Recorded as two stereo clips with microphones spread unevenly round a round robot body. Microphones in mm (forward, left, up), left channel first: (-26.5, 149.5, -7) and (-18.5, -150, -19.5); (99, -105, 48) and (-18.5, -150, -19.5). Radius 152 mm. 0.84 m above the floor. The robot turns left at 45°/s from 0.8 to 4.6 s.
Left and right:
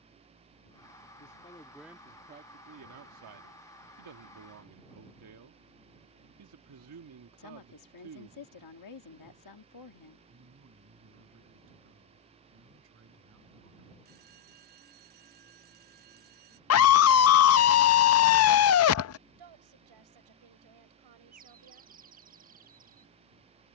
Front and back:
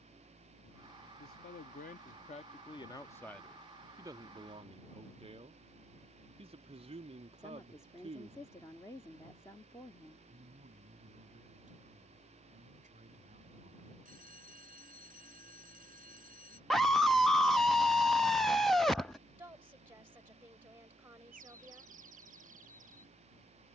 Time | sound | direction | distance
1.2 | a man speaking | 30° left | ?
7.4 | a woman speaking | 110° left | ?
10.3 | a man speaking | 135° right | ?
14.1 | a bell | 150° right | ?
16.7 | a scream | 130° left | ?
19.4 | a woman speaking | 90° right | ?
21.3 | a bird | 150° right | ?